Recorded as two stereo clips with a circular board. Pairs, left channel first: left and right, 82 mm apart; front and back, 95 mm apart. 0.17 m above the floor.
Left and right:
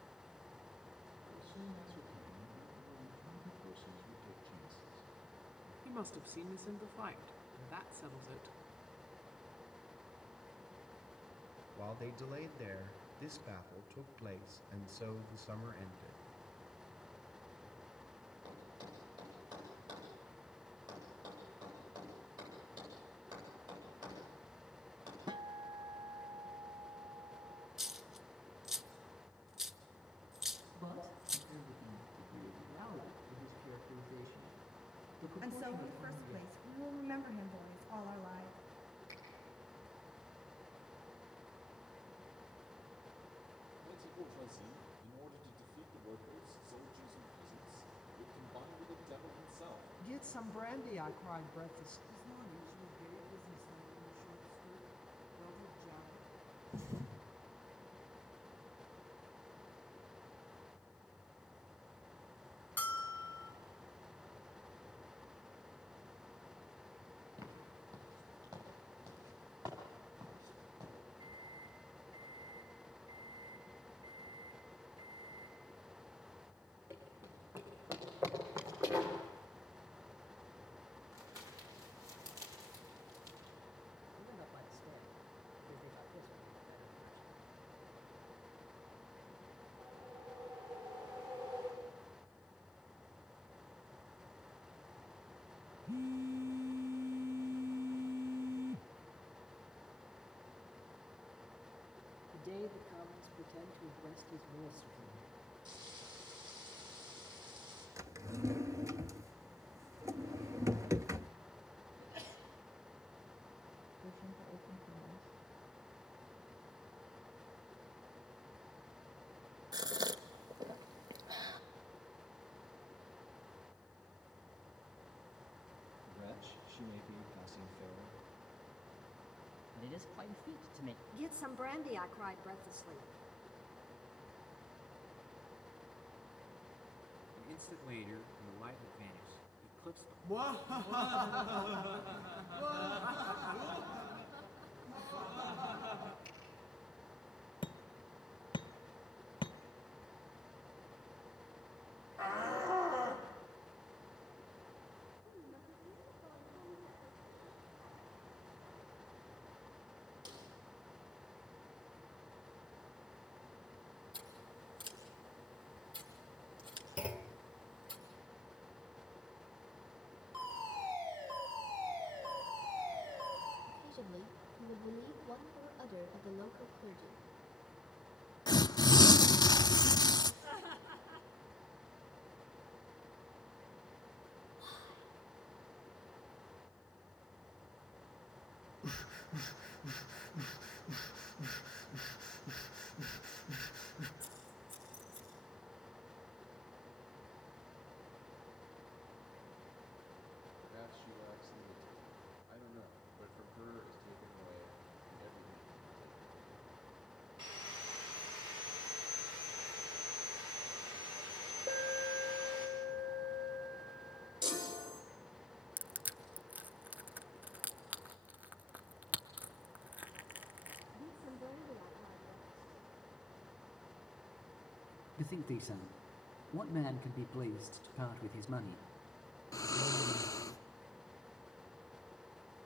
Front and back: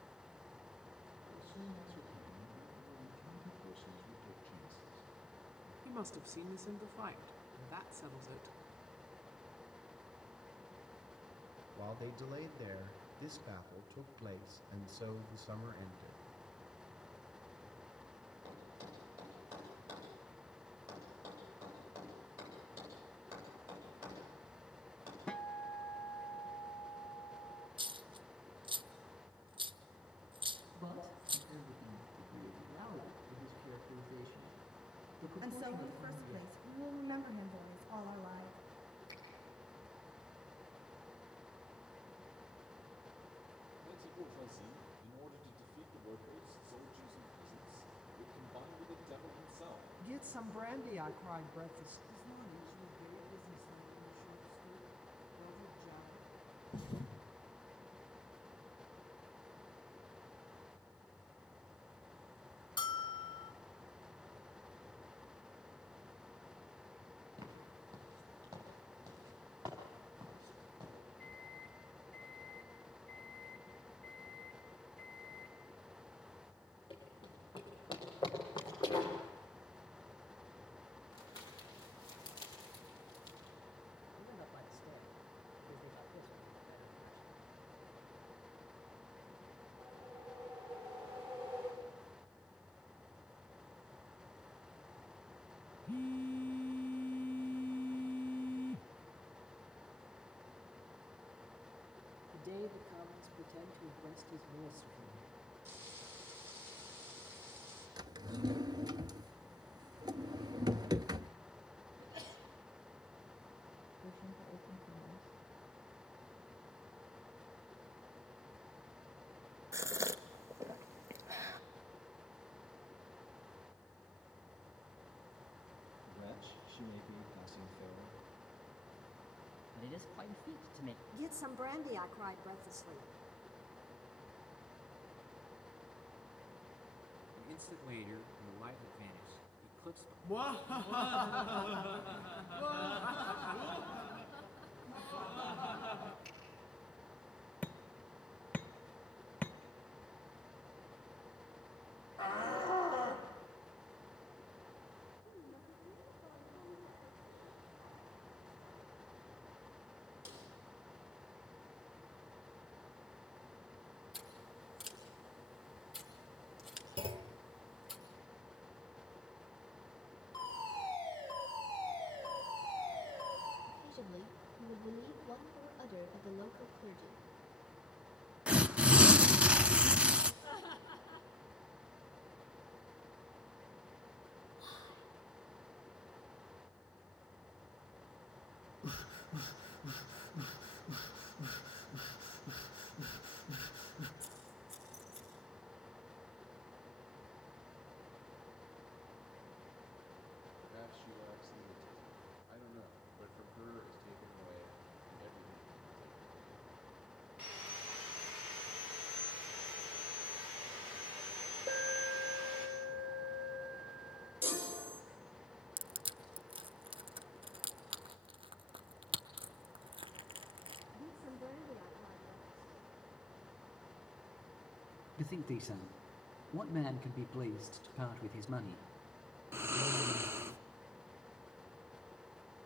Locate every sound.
1.2 s a man speaking: 115° right, 6.5 m; by 5.8 s 60° right, 7 m
5.8 s a woman speaking: 140° right, 1.4 m
11.8 s a man speaking: 140° right, 2 m
18.4 s a thud: 120° right, 9 m
25.3 s a guitar: 80° right, 1.0 m
27.8 s a dropped coin: 175° right, 0.5 m
30.8 s a man speaking: 130° right, 6 m
35.4 s a woman speaking: 135° right, 3 m
39.1 s a finger snap: 130° right, 7.5 m
43.7 s a man speaking: 100° right, 6.5 m
50.0 s a woman speaking: 140° left, 1.6 m
52.1 s a woman speaking: 30° right, 7 m
56.7 s a thud: 35° right, 2.5 m
62.8 s a bell: 25° left, 1.3 m
67.4 s footsteps: 125° right, 7 m
71.2 s a microwave: 80° right, 3 m
76.9 s running footsteps: 30° right, 8.5 m; by 79.1 s 45° right, 7.5 m
81.1 s crumpling: 45° right, 6.5 m
84.2 s a man speaking: 50° right, 2.5 m
89.8 s a whoosh: 110° right, 9 m
95.9 s a phone buzzing: 60° right, 0.7 m
102.3 s a man speaking: 150° right, 1.3 m
105.7 s frying: 115° right, 7 m
108.0 s a drawer: 135° right, 0.6 m
112.0 s a sneeze: 135° right, 4 m
114.0 s a woman speaking: 45° right, 2.5 m
119.7 s a gasp: 120° right, 0.6 m
126.1 s a man speaking: 45° right, 4.5 m
129.8 s a man speaking: 45° right, 1.1 m
131.1 s a woman speaking: 155° right, 1.2 m
137.4 s a man speaking: 135° right, 1.1 m
140.2 s laughter: 60° right, 2 m
146.2 s a finger snap: 85° right, 6.5 m
147.6 s hammering: 75° left, 1.0 m
152.2 s a shout: 35° right, 5.5 m
155.2 s a woman speaking: 40° right, 7.5 m
160.2 s a snare drum: 120° right, 4 m
164.1 s scissors: 90° right, 2.5 m
167.0 s a clunk: 165° right, 0.9 m
170.3 s a fire alarm: 45° right, 9 m
173.7 s a woman speaking: 55° right, 4 m
178.5 s tearing paper: 105° left, 0.5 m
180.4 s laughter: 35° right, 2.5 m
184.6 s whispering: 45° right, 4 m
188.8 s breathing: 5° left, 2.5 m
194.2 s scissors: 95° right, 7.5 m
200.6 s a man speaking: 95° right, 7 m
207.4 s sawing: 105° right, 8 m
211.7 s an alarm: 140° right, 5.5 m
214.4 s a chime: 110° right, 3.5 m
215.8 s crushing: 160° right, 0.7 m
220.9 s a woman speaking: 95° right, 3.5 m
225.2 s a man speaking: 65° left, 1.2 m
229.5 s snoring: 120° left, 0.5 m